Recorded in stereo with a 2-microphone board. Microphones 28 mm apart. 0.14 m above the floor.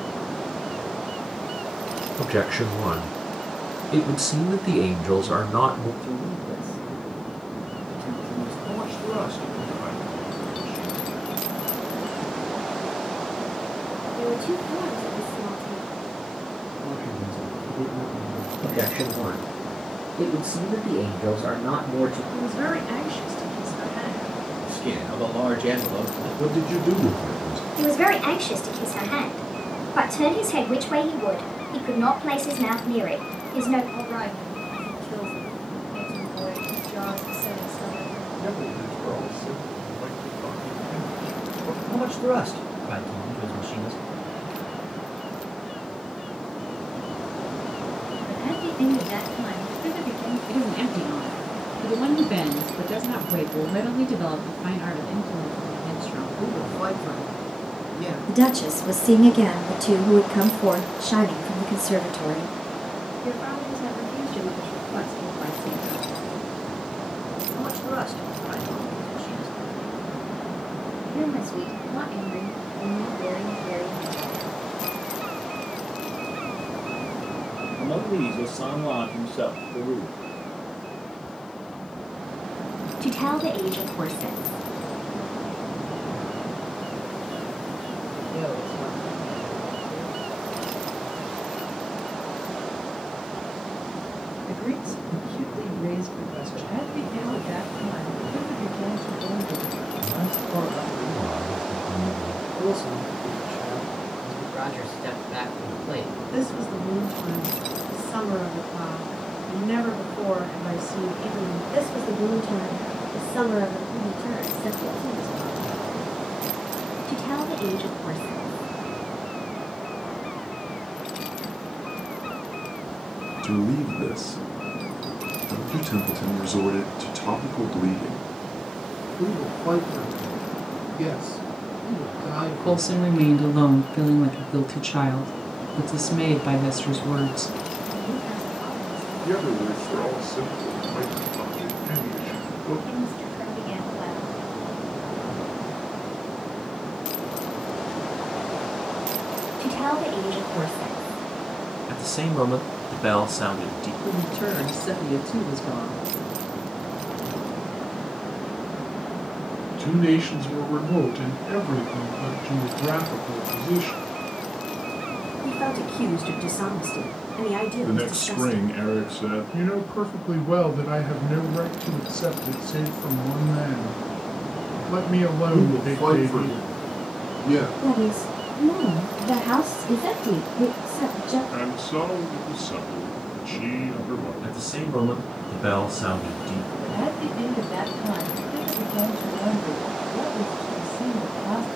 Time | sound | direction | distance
2.2 | a man speaking | 15° right (ahead or behind) | 1.3 m
6.0 | a man speaking | 65° right (ahead or behind) | 4 m
8.7 | a man speaking | 25° right (ahead or behind) | 1.3 m
14.2 | a woman speaking | 70° right (ahead or behind) | 3.5 m
16.8 | a man speaking | 65° right (ahead or behind) | 3.5 m
18.6 | a man speaking | 40° right (ahead or behind) | 2.5 m
22.3 | a man speaking | 30° right (ahead or behind) | 1.8 m
24.6 | a man speaking | 60° right (ahead or behind) | 3 m
26.4 | a man speaking | 35° right (ahead or behind) | 2.5 m
27.8 | a man speaking | 15° left (ahead or behind) | 1.1 m
33.9 | a woman speaking | 35° left (ahead or behind) | 1.8 m
38.4 | a man speaking | 65° right (ahead or behind) | 3.5 m
41.9 | a man speaking | 60° right (ahead or behind) | 3 m
48.3 | a woman speaking | 50° left (ahead or behind) | 2.5 m
50.5 | a woman speaking | 40° right (ahead or behind) | 2 m
56.4 | a man speaking | 10° right (ahead or behind) | 1.1 m
58.3 | a woman speaking | centre (ahead or behind) | 1.5 m
63.2 | a woman speaking | 60° right (ahead or behind) | 3 m
67.5 | a man speaking | 35° right (ahead or behind) | 1.3 m
71.1 | a woman speaking | 60° right (ahead or behind) | 2.5 m
77.8 | a man speaking | 15° left (ahead or behind) | 1.9 m
83.0 | a woman speaking | 20° left (ahead or behind) | 1.1 m
88.3 | a man speaking | 60° right (ahead or behind) | 3 m
94.5 | a man speaking | 50° right (ahead or behind) | 1.8 m
96.5 | a woman speaking | 55° right (ahead or behind) | 2.0 m
100.0 | a man speaking | 70° right (ahead or behind) | 3 m
102.6 | a man speaking | 35° right (ahead or behind) | 1.5 m
104.5 | a man speaking | 55° right (ahead or behind) | 3 m
106.3 | a woman speaking | 25° right (ahead or behind) | 1.8 m
111.7 | a woman speaking | 45° right (ahead or behind) | 2.0 m
113.9 | a woman speaking | 35° right (ahead or behind) | 1.8 m
117.1 | a woman speaking | 40° left (ahead or behind) | 1.8 m
123.4 | a man speaking | 10° right (ahead or behind) | 1.1 m
129.2 | a man speaking | 45° right (ahead or behind) | 3 m
132.6 | a woman speaking | 15° left (ahead or behind) | 1.2 m
137.9 | a woman speaking | 35° left (ahead or behind) | 1.9 m
139.2 | a man speaking | 20° left (ahead or behind) | 1.7 m
142.9 | a woman speaking | 50° right (ahead or behind) | 3 m
149.6 | a woman speaking | 65° right (ahead or behind) | 4 m
151.9 | a man speaking | centre (ahead or behind) | 1.1 m
154.0 | a woman speaking | 30° left (ahead or behind) | 1.2 m
159.6 | a man speaking | 10° right (ahead or behind) | 2 m
165.4 | a woman speaking | 55° left (ahead or behind) | 2.0 m
167.8 | a man speaking | 5° right (ahead or behind) | 1.1 m
169.5 | a man speaking | 35° left (ahead or behind) | 1.2 m
175.5 | a man speaking | 5° right (ahead or behind) | 1.4 m
177.8 | a woman speaking | 55° right (ahead or behind) | 4 m
181.5 | a man speaking | 10° left (ahead or behind) | 1.2 m
184.4 | a man speaking | 10° right (ahead or behind) | 1.6 m
186.8 | a woman speaking | 60° right (ahead or behind) | 3.5 m